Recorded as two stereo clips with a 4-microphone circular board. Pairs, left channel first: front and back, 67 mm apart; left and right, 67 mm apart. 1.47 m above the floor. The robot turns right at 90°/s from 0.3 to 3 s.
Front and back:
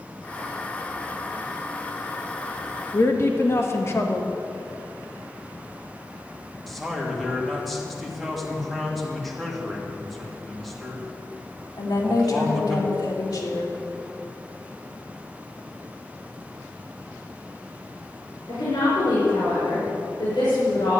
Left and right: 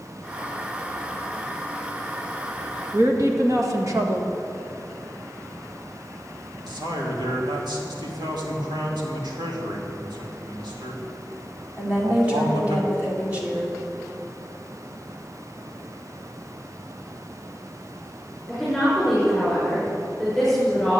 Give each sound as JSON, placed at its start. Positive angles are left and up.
{"t": 2.9, "sound": "a woman speaking", "azimuth_deg": -55, "distance_m": 2.0}
{"t": 6.7, "sound": "a man speaking", "azimuth_deg": -90, "distance_m": 3.0}
{"t": 11.8, "sound": "a woman speaking", "azimuth_deg": -20, "distance_m": 2.0}
{"t": 18.5, "sound": "a woman speaking", "azimuth_deg": 0, "distance_m": 5.5}